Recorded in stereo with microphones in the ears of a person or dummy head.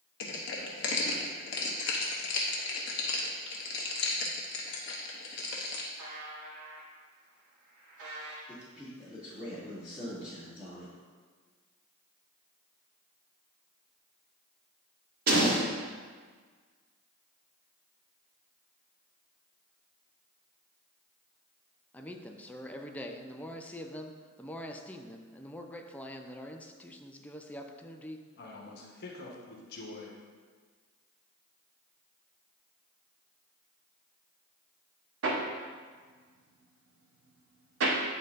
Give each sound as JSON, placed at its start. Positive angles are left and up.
{"t": 0.2, "sound": "crushing", "side_deg": 60, "distance_m": 0.8}
{"t": 6.0, "sound": "a buzzer", "side_deg": -70, "distance_m": 2.0}
{"t": 8.5, "sound": "a man speaking", "side_deg": -5, "distance_m": 2.5}
{"t": 15.3, "sound": "a door slam", "side_deg": -60, "distance_m": 2.0}
{"t": 21.9, "sound": "a man speaking", "side_deg": 10, "distance_m": 0.5}
{"t": 28.4, "sound": "a man speaking", "side_deg": 65, "distance_m": 1.1}
{"t": 35.2, "sound": "hammering", "side_deg": -70, "distance_m": 0.8}